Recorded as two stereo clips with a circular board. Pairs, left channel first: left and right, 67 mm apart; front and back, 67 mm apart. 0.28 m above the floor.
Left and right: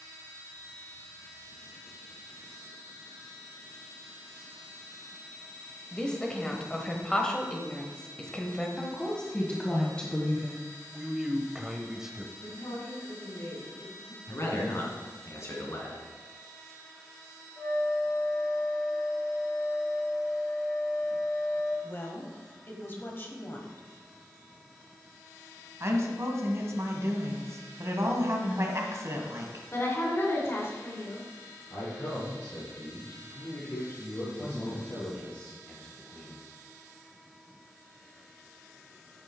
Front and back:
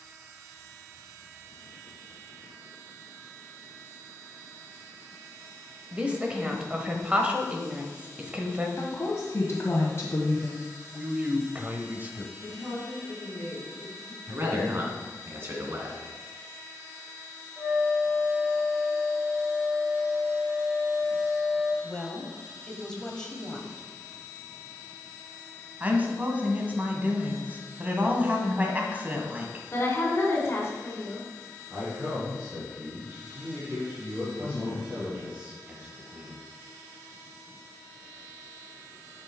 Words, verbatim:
This account of her partial ignorance is confirmed, of course? He declined to believe it. Will you kindly skip? I'd rather not, answered the lad. Well, it was what she wanted. I'm supposing it's my doings, that it all happened by accident-like. But I have another task for you. I come, said he, to communicate to you a piece of intelligence, answered the queen.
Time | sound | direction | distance
5.9 | a woman speaking | 145° left | 1.1 m
8.8 | a woman speaking | 25° left | 1.3 m
10.9 | a man speaking | 165° right | 0.9 m
12.4 | a woman speaking | 95° left | 4 m
14.3 | a man speaking | 130° left | 2.5 m
17.6 | a flute | 120° left | 1.7 m
21.8 | a woman speaking | 70° left | 1.5 m
25.8 | a woman speaking | 120° right | 1.5 m
29.7 | a woman speaking | 45° left | 2.5 m
31.7 | a man speaking | 125° left | 4 m
34.4 | a man speaking | 130° left | 1.7 m